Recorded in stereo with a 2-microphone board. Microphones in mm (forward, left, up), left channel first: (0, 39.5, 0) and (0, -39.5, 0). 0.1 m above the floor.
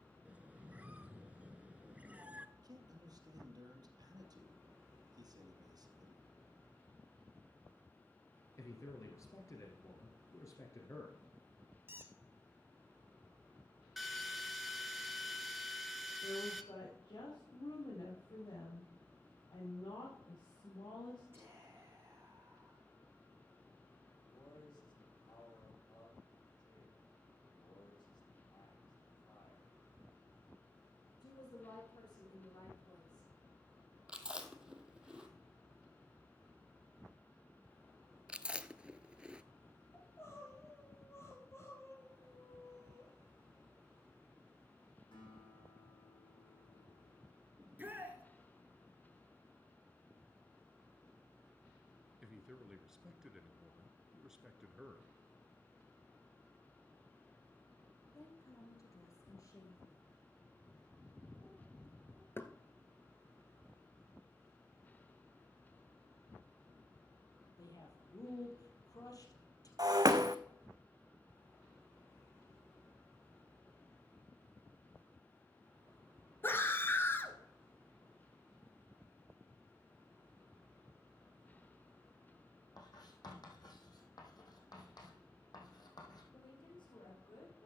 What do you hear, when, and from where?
0.2 s a squeak: 20° right (ahead or behind), 0.6 m
2.6 s a man speaking: 60° right (ahead or behind), 2.5 m
8.6 s a man speaking: 40° left (ahead or behind), 2 m
11.9 s a squeak: 25° right (ahead or behind), 1.4 m
14.0 s a drill: centre (ahead or behind), 1.0 m
16.2 s a woman speaking: 65° left (ahead or behind), 4.5 m
21.3 s whispering: 25° right (ahead or behind), 6.5 m
24.2 s a man speaking: 65° left (ahead or behind), 5.5 m
31.2 s a woman speaking: 65° left (ahead or behind), 7 m
34.1 s chewing: 10° right (ahead or behind), 1.4 m
38.3 s chewing: 15° right (ahead or behind), 0.5 m
39.9 s crying: 35° left (ahead or behind), 3.5 m
45.1 s a guitar: 75° left (ahead or behind), 6.5 m
47.6 s a shout: 20° right (ahead or behind), 1.4 m
52.2 s a man speaking: 5° right (ahead or behind), 1.1 m
58.1 s a woman speaking: 45° left (ahead or behind), 1.7 m
60.6 s a bird: 15° left (ahead or behind), 1.2 m
62.4 s knocking: 30° left (ahead or behind), 1.0 m
67.6 s a man speaking: 50° left (ahead or behind), 2.5 m
69.8 s breaking glass: 55° right (ahead or behind), 0.8 m
76.4 s a scream: 30° left (ahead or behind), 1.8 m
82.8 s writing: 60° left (ahead or behind), 3 m
86.3 s a woman speaking: 75° left (ahead or behind), 4.5 m